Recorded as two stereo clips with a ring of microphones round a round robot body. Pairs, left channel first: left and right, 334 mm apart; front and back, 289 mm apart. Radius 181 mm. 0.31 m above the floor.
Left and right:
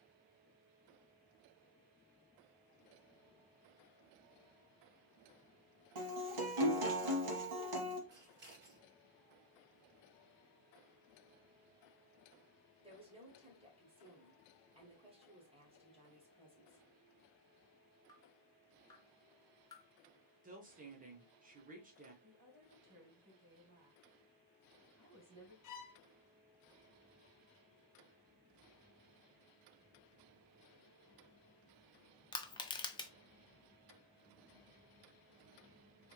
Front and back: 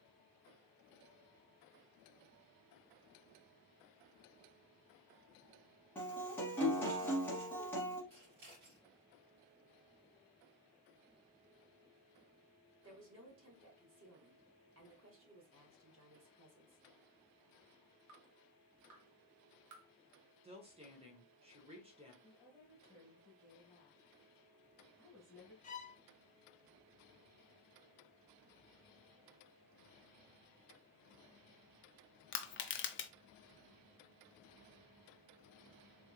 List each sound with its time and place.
6.0 s a guitar: 85° right, 1.2 m
8.1 s scissors: 150° right, 2 m
12.8 s a woman speaking: 155° right, 1.8 m
18.1 s dripping: 170° left, 1.1 m
20.4 s a woman speaking: 130° right, 1.0 m
22.2 s a woman speaking: 85° right, 2 m
25.6 s a violin: 65° left, 0.8 m
32.3 s crushing: 20° left, 0.7 m